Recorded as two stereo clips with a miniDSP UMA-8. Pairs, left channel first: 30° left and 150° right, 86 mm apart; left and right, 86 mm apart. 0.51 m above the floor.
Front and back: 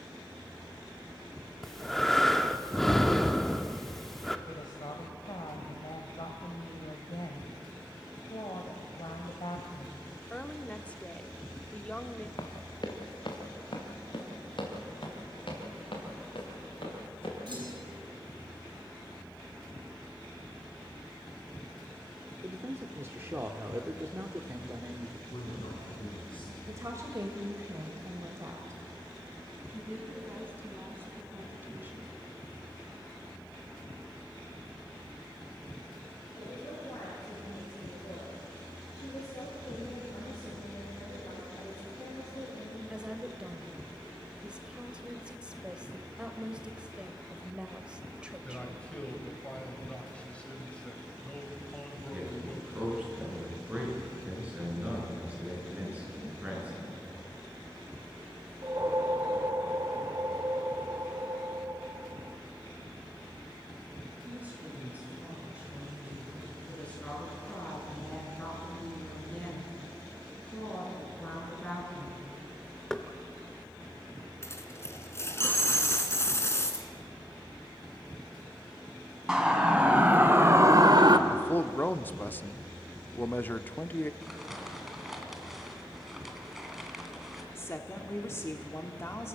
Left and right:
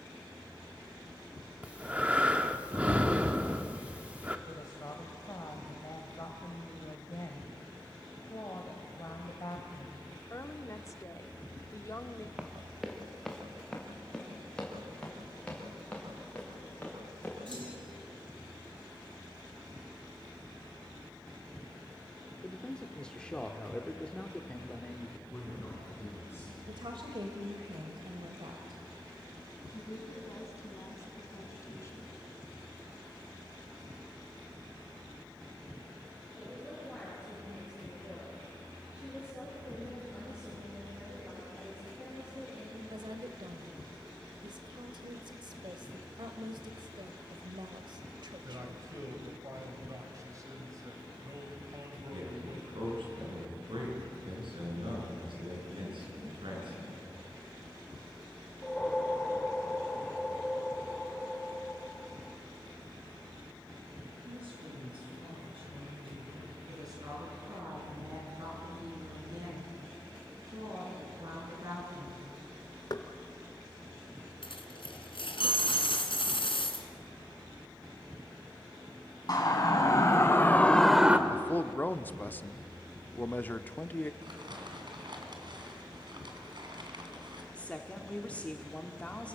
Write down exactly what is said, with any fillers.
Mister Shaw, however, does not depend on any. Natasha gave me a pen and went out. You gave the right to ask the Constitution. She was so clean and unassuming in her life as I looked on him. His countenance expressed the utmost extent of malice and treachery. That I killed the final doctor sins that no onward will approach them with great offense and none as their offense in France. Full-grown specimen will measure twenty-eight. Second, we received one thousand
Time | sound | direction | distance
1.6 | breathing | 50° right | 0.9 m
4.5 | a woman speaking | 45° left | 2 m
10.3 | a woman speaking | 95° left | 1.1 m
12.4 | running footsteps | 10° right | 3 m
17.5 | a clunk | 115° right | 6.5 m
22.4 | a man speaking | 165° left | 1.0 m
25.3 | a man speaking | 30° left | 5.5 m
26.7 | a woman speaking | 100° right | 2.0 m
29.7 | a woman speaking | 145° left | 5 m
36.4 | a woman speaking | 15° right | 9.5 m
42.9 | a woman speaking | 75° right | 1.7 m
48.4 | a man speaking | 45° right | 3 m
52.1 | a man speaking | 75° right | 8 m
58.6 | a whoosh | 170° left | 1.3 m
64.2 | a woman speaking | 80° right | 9 m
66.7 | a woman speaking | 45° right | 6.5 m
72.9 | knocking | 110° left | 1.1 m
74.4 | a dropped coin | 90° left | 1.9 m
79.3 | a siren | 130° left | 3 m
81.3 | a man speaking | 60° left | 0.7 m
84.2 | crumpling | 65° right | 3 m
87.5 | a woman speaking | 35° left | 1.3 m